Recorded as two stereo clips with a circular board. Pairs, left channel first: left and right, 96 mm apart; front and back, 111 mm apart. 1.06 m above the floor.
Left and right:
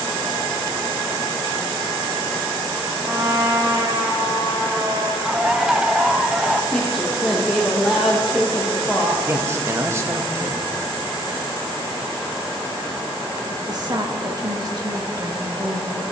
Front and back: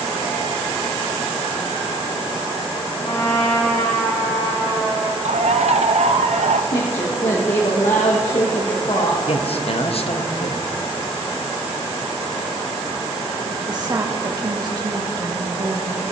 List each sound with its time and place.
3.0 s a trumpet: 40° right, 4.5 m
5.2 s a bird: 175° right, 0.6 m
6.7 s a woman speaking: straight ahead, 1.5 m
9.3 s a man speaking: 25° right, 0.9 m
13.5 s a woman speaking: 130° right, 1.6 m